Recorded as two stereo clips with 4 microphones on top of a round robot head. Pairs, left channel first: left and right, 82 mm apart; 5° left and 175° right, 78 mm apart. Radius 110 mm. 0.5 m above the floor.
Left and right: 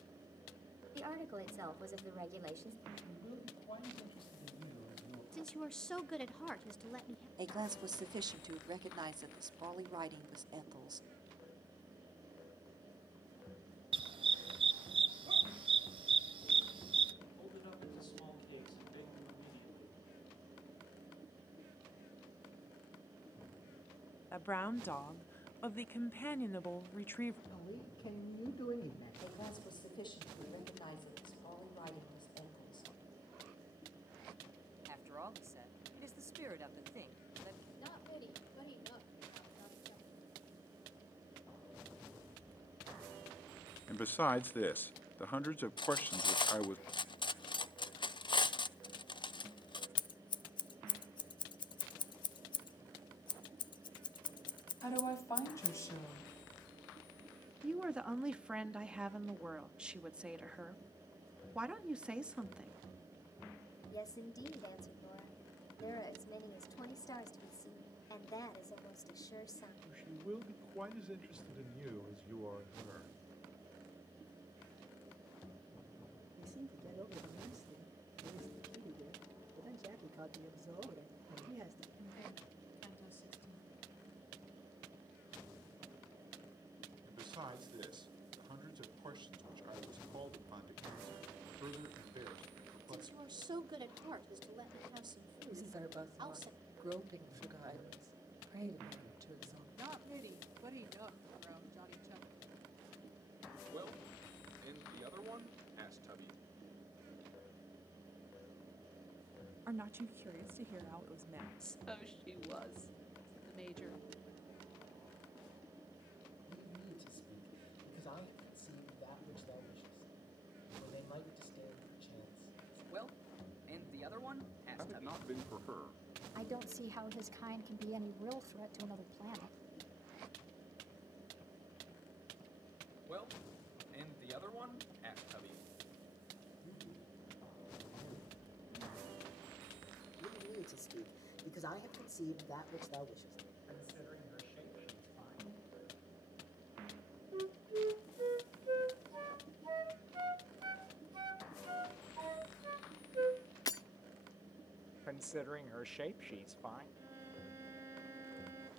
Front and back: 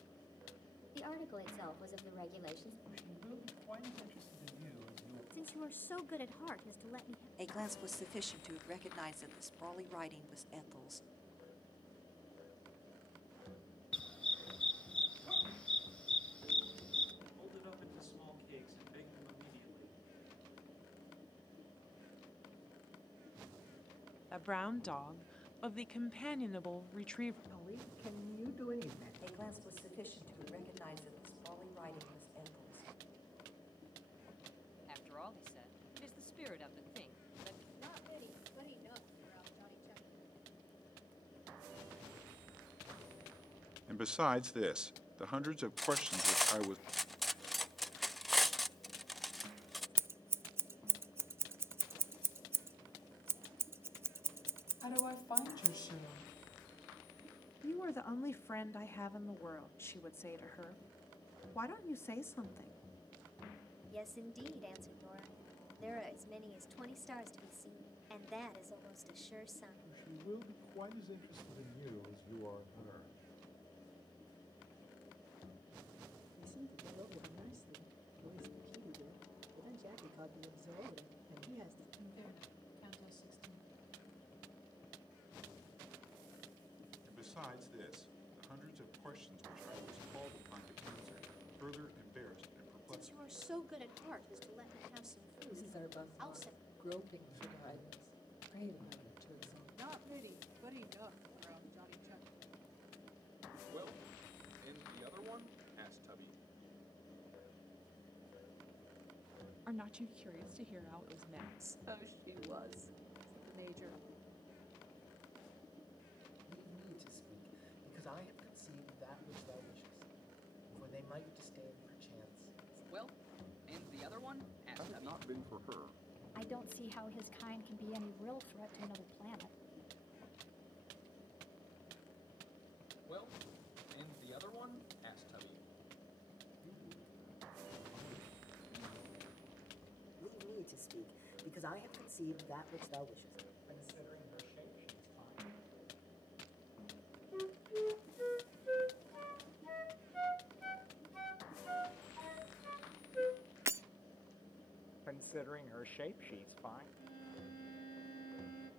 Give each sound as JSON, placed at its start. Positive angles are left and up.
{"t": 0.9, "sound": "a woman speaking", "azimuth_deg": -35, "distance_m": 3.0}
{"t": 2.9, "sound": "a man speaking", "azimuth_deg": 75, "distance_m": 5.0}
{"t": 5.3, "sound": "a woman speaking", "azimuth_deg": 15, "distance_m": 0.7}
{"t": 7.4, "sound": "a woman speaking", "azimuth_deg": -85, "distance_m": 1.0}
{"t": 13.9, "sound": "a dog barking", "azimuth_deg": -75, "distance_m": 1.0}
{"t": 17.4, "sound": "a man speaking", "azimuth_deg": 55, "distance_m": 7.0}
{"t": 24.3, "sound": "a woman speaking", "azimuth_deg": 70, "distance_m": 0.8}
{"t": 27.5, "sound": "a man speaking", "azimuth_deg": 60, "distance_m": 3.0}
{"t": 29.2, "sound": "a woman speaking", "azimuth_deg": 70, "distance_m": 3.5}
{"t": 34.9, "sound": "a man speaking", "azimuth_deg": -65, "distance_m": 0.9}
{"t": 37.8, "sound": "a woman speaking", "azimuth_deg": 55, "distance_m": 3.5}
{"t": 43.9, "sound": "a man speaking", "azimuth_deg": 120, "distance_m": 0.6}
{"t": 45.8, "sound": "cutlery clinking", "azimuth_deg": 95, "distance_m": 0.7}
{"t": 50.0, "sound": "scissors", "azimuth_deg": 125, "distance_m": 0.6}
{"t": 54.8, "sound": "a woman speaking", "azimuth_deg": 35, "distance_m": 5.0}
{"t": 57.6, "sound": "a woman speaking", "azimuth_deg": -20, "distance_m": 1.2}
{"t": 63.9, "sound": "a woman speaking", "azimuth_deg": 95, "distance_m": 1.5}
{"t": 69.8, "sound": "a man speaking", "azimuth_deg": -10, "distance_m": 2.5}
{"t": 76.4, "sound": "a man speaking", "azimuth_deg": -125, "distance_m": 1.5}
{"t": 82.0, "sound": "a woman speaking", "azimuth_deg": 25, "distance_m": 5.5}
{"t": 87.0, "sound": "a man speaking", "azimuth_deg": -90, "distance_m": 2.5}
{"t": 92.9, "sound": "a woman speaking", "azimuth_deg": -90, "distance_m": 2.0}
{"t": 95.5, "sound": "a woman speaking", "azimuth_deg": -40, "distance_m": 3.0}
{"t": 99.8, "sound": "a woman speaking", "azimuth_deg": -130, "distance_m": 1.3}
{"t": 103.7, "sound": "a man speaking", "azimuth_deg": -130, "distance_m": 1.6}
{"t": 109.7, "sound": "a woman speaking", "azimuth_deg": -110, "distance_m": 1.0}
{"t": 111.6, "sound": "a woman speaking", "azimuth_deg": 170, "distance_m": 1.3}
{"t": 116.5, "sound": "a man speaking", "azimuth_deg": 75, "distance_m": 4.5}
{"t": 122.9, "sound": "a man speaking", "azimuth_deg": -110, "distance_m": 1.4}
{"t": 124.8, "sound": "a man speaking", "azimuth_deg": -165, "distance_m": 1.1}
{"t": 126.3, "sound": "a woman speaking", "azimuth_deg": -55, "distance_m": 0.8}
{"t": 133.1, "sound": "a man speaking", "azimuth_deg": -25, "distance_m": 3.0}
{"t": 136.6, "sound": "a man speaking", "azimuth_deg": 60, "distance_m": 5.0}
{"t": 140.2, "sound": "a man speaking", "azimuth_deg": 60, "distance_m": 1.9}
{"t": 143.7, "sound": "a man speaking", "azimuth_deg": 15, "distance_m": 6.5}
{"t": 147.3, "sound": "a flute", "azimuth_deg": -75, "distance_m": 2.5}
{"t": 153.7, "sound": "breaking glass", "azimuth_deg": 130, "distance_m": 0.5}
{"t": 155.1, "sound": "a man speaking", "azimuth_deg": -10, "distance_m": 0.7}
{"t": 157.0, "sound": "a violin", "azimuth_deg": -30, "distance_m": 2.5}